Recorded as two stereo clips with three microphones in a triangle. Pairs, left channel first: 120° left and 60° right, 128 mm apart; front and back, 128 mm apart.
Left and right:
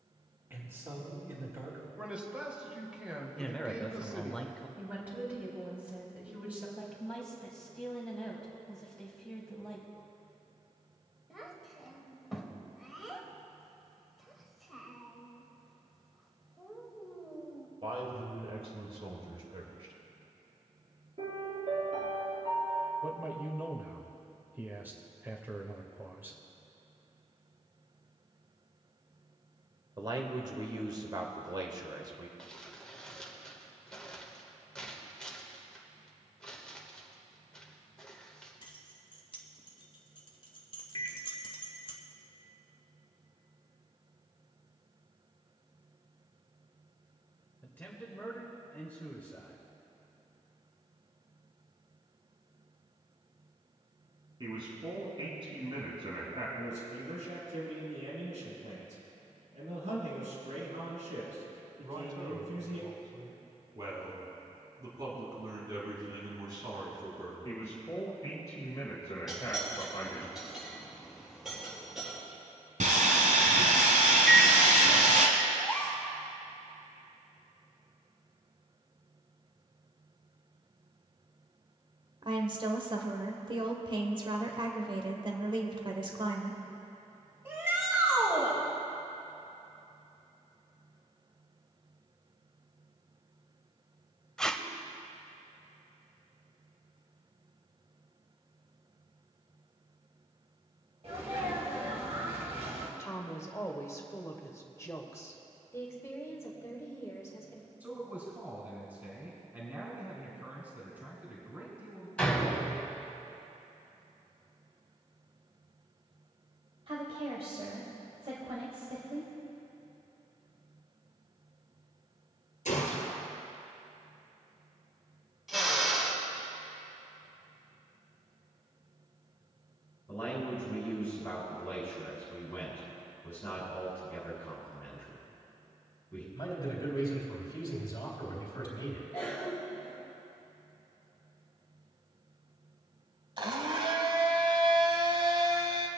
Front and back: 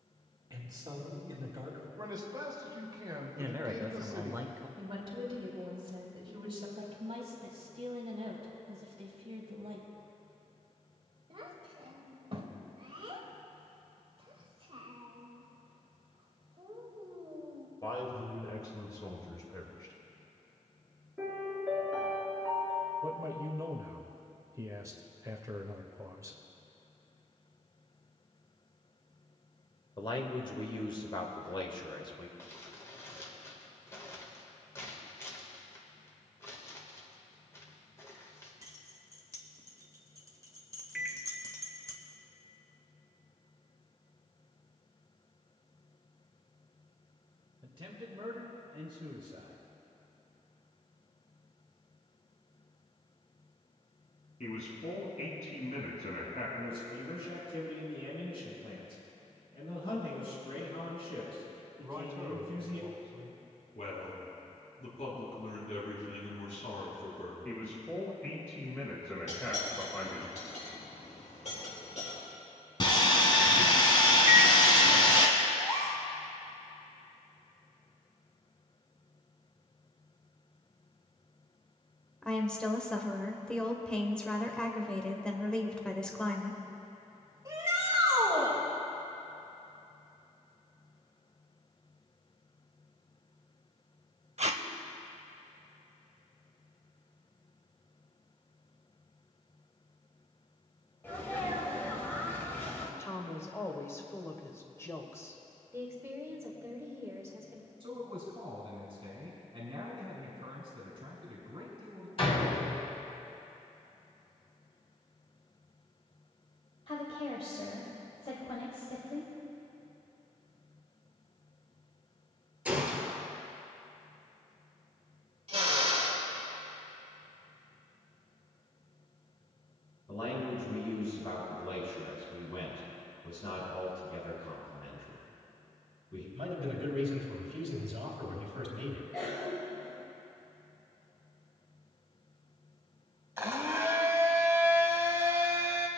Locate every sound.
0.5 s a man speaking: 125° right, 2.5 m
2.0 s a man speaking: 135° right, 1.5 m
3.4 s a man speaking: 165° right, 0.9 m
4.8 s a woman speaking: 135° right, 2.5 m
6.8 s a woman speaking: 155° right, 2.5 m
11.3 s a child speaking: 150° right, 1.5 m
17.8 s a man speaking: 45° right, 1.9 m
21.2 s a piano: 95° right, 3.5 m
23.0 s a man speaking: 125° right, 1.1 m
30.0 s a man speaking: 25° right, 1.1 m
32.4 s crumpling: 40° left, 1.5 m
38.6 s keys jangling: 135° left, 1.1 m
41.0 s a microwave: 95° left, 0.8 m
47.6 s a man speaking: 175° right, 1.2 m
54.4 s a man speaking: 10° right, 3.5 m
56.6 s a man speaking: 40° right, 4 m
61.8 s a man speaking: 105° right, 3 m
63.8 s a man speaking: 5° right, 3.5 m
67.5 s a man speaking: 65° left, 1.6 m
69.3 s cutlery clinking: 25° left, 4.5 m
72.8 s sawing: 50° right, 1.4 m
74.3 s a microwave: 150° right, 1.4 m
75.6 s a gasp: 40° left, 2.5 m
82.2 s a woman speaking: 80° right, 1.1 m
87.5 s a shout: 125° right, 2 m
94.4 s tape being pulled: 155° right, 0.6 m
101.0 s a sneeze: 70° right, 1.6 m
103.0 s a woman speaking: 60° left, 1.2 m
105.7 s a woman speaking: 150° left, 1.5 m
107.8 s a man speaking: 130° right, 2.5 m
112.2 s a door slam: 40° left, 1.9 m
116.9 s a woman speaking: 30° right, 1.5 m
122.7 s a gunshot: 100° left, 1.5 m
125.5 s a drill: 150° right, 2 m
130.1 s a man speaking: 50° left, 3 m
136.3 s a man speaking: 170° left, 2.5 m
139.1 s a cough: 55° left, 2.0 m
143.4 s a blender: 110° right, 0.9 m